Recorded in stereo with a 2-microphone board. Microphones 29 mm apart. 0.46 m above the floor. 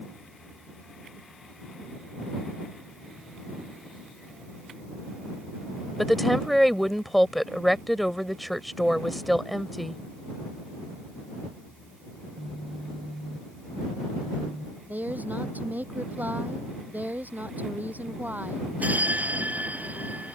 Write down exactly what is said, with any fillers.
But the temporary wooden pulpit erected over the church door was still empty. Theirs not to make reply, theirs not to reason why.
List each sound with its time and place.
6.0 s a woman speaking: 5° left (ahead or behind)
12.2 s a phone buzzing: 10° left (ahead or behind)
14.9 s a woman speaking: 85° right
18.8 s a bell: 60° right (ahead or behind)